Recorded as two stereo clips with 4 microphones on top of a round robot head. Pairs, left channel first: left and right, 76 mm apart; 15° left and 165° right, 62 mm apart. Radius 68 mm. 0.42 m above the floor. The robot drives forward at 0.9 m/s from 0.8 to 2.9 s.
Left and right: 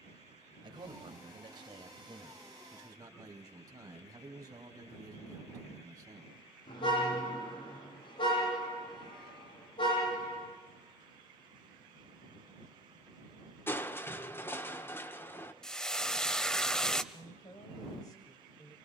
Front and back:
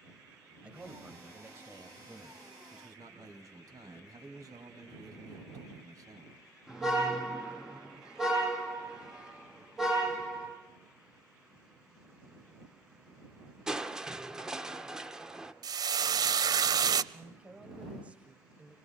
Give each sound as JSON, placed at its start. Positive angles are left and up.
{"t": 0.6, "sound": "a man speaking", "azimuth_deg": -95, "distance_m": 2.5}
{"t": 6.7, "sound": "a car horn", "azimuth_deg": 110, "distance_m": 8.5}
{"t": 13.7, "sound": "crushing", "azimuth_deg": 120, "distance_m": 1.6}
{"t": 15.6, "sound": "frying", "azimuth_deg": 175, "distance_m": 0.7}
{"t": 17.1, "sound": "a woman speaking", "azimuth_deg": 125, "distance_m": 1.9}